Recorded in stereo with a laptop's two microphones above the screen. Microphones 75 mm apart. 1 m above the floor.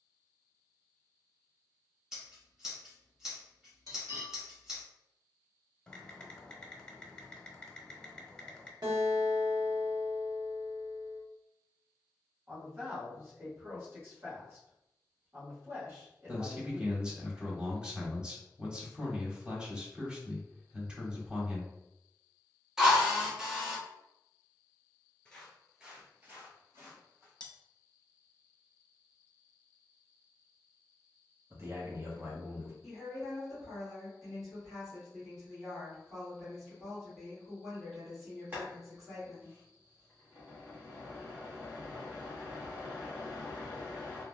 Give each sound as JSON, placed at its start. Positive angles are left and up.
{"t": 2.1, "sound": "scissors", "side_deg": -10, "distance_m": 1.3}
{"t": 3.9, "sound": "cutlery clinking", "side_deg": -55, "distance_m": 1.3}
{"t": 5.9, "sound": "typing on a keyboard", "side_deg": 10, "distance_m": 0.8}
{"t": 8.8, "sound": "a guitar", "side_deg": -60, "distance_m": 1.1}
{"t": 12.5, "sound": "a man speaking", "side_deg": -35, "distance_m": 1.6}
{"t": 16.3, "sound": "a man speaking", "side_deg": -10, "distance_m": 1.1}
{"t": 22.8, "sound": "a drill", "side_deg": -10, "distance_m": 0.8}
{"t": 25.2, "sound": "footsteps", "side_deg": 15, "distance_m": 1.0}
{"t": 27.4, "sound": "cutlery clinking", "side_deg": 70, "distance_m": 0.6}
{"t": 31.5, "sound": "a man speaking", "side_deg": -35, "distance_m": 0.9}
{"t": 32.8, "sound": "a woman speaking", "side_deg": 0, "distance_m": 1.5}
{"t": 38.5, "sound": "boiling", "side_deg": -25, "distance_m": 1.1}